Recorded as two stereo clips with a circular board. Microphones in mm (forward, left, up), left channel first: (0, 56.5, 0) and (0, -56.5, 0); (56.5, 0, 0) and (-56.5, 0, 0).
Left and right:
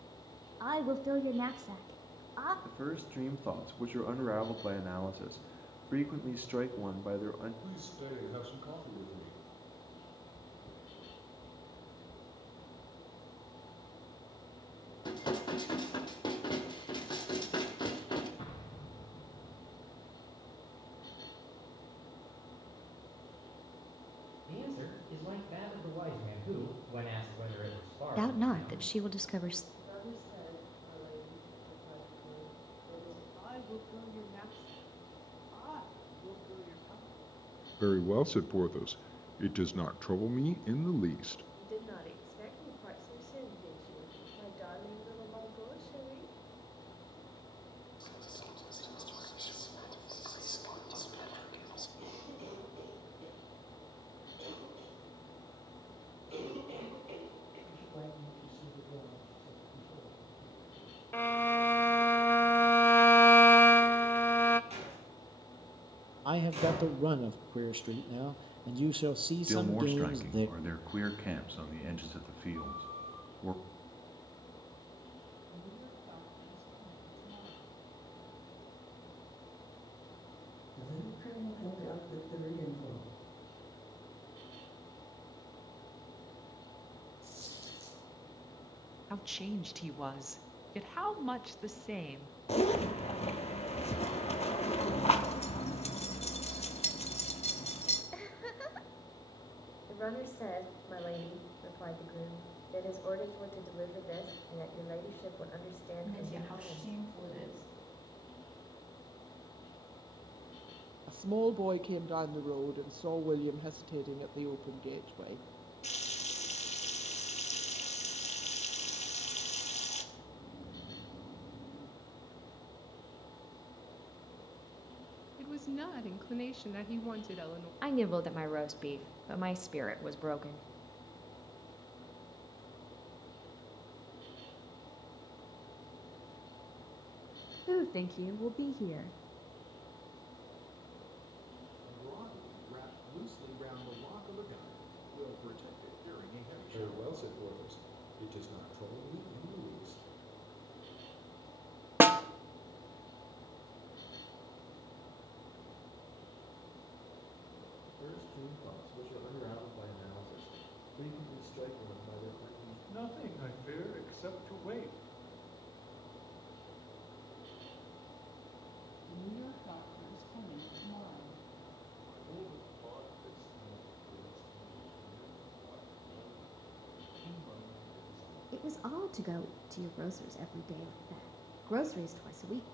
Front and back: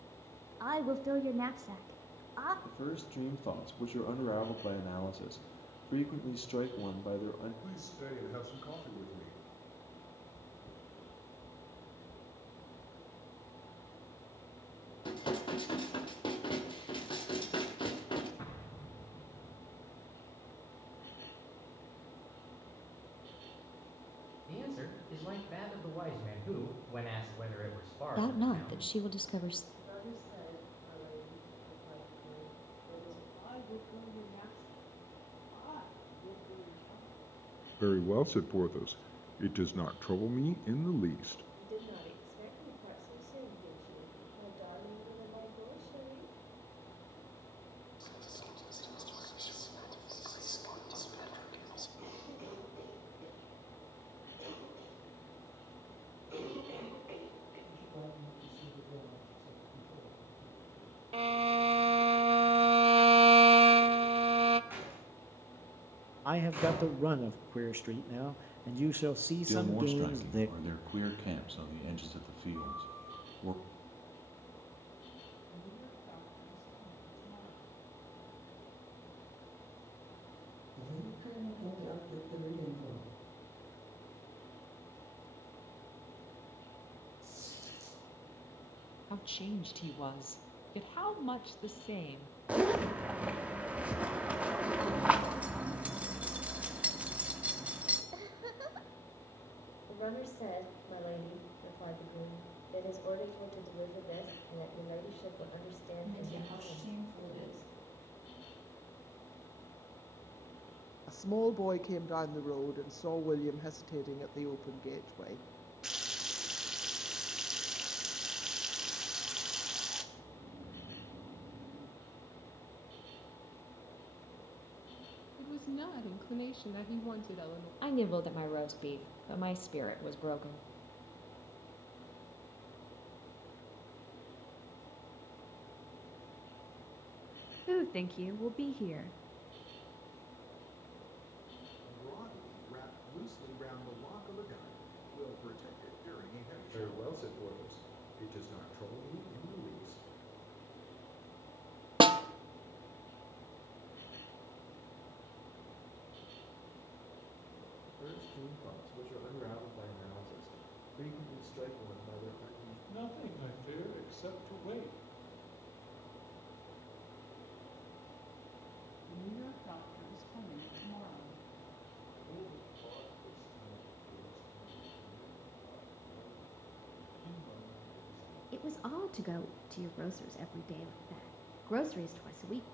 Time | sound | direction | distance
0.6 | a woman speaking | 130° right | 1.2 m
2.6 | a man speaking | 20° right | 1.6 m
7.6 | a man speaking | 60° right | 4 m
10.3 | footsteps | 40° right | 1.9 m
15.1 | dishes clattering | 45° left | 2 m
18.4 | an explosion | 55° left | 6 m
24.5 | a man speaking | 90° right | 3.5 m
28.2 | a woman speaking | 10° left | 0.9 m
29.7 | a woman speaking | 125° right | 6.5 m
33.4 | a woman speaking | straight ahead | 2.5 m
37.8 | a man speaking | 30° left | 0.5 m
41.5 | a woman speaking | 175° left | 3 m
48.0 | whispering | 45° left | 2 m
52.0 | a cough | 115° right | 9 m
57.6 | a man speaking | 170° left | 5 m
61.1 | a violin | 160° left | 0.7 m
64.7 | a door slam | 105° right | 7.5 m
66.2 | a man speaking | 115° right | 0.9 m
69.5 | a man speaking | 160° right | 1.6 m
72.5 | a flute | 120° right | 4.5 m
75.5 | a woman speaking | 65° right | 5 m
80.8 | a woman speaking | 155° left | 7.5 m
87.2 | a dropped coin | 115° right | 7 m
89.1 | a woman speaking | 5° right | 1.2 m
92.5 | a zipper | 105° left | 1.5 m
98.1 | a giggle | 170° left | 0.7 m
99.9 | a woman speaking | 20° left | 3 m
106.0 | a woman speaking | 170° right | 6.5 m
111.1 | a woman speaking | 55° right | 0.7 m
115.8 | a running tap | 95° left | 1.5 m
120.1 | snoring | 150° left | 9 m
125.4 | a woman speaking | 5° left | 1.1 m
127.8 | a woman speaking | 5° right | 1.2 m
137.7 | a woman speaking | 75° left | 0.6 m
141.8 | a man speaking | 55° right | 3.5 m
146.7 | a man speaking | 70° right | 3.5 m
152.0 | a snare drum | 155° right | 0.7 m
157.9 | a man speaking | 75° left | 3 m
162.9 | a man speaking | 20° left | 3.5 m
169.1 | a woman speaking | 60° left | 6.5 m
172.1 | a man speaking | 20° right | 3 m
178.5 | a woman speaking | 70° right | 0.9 m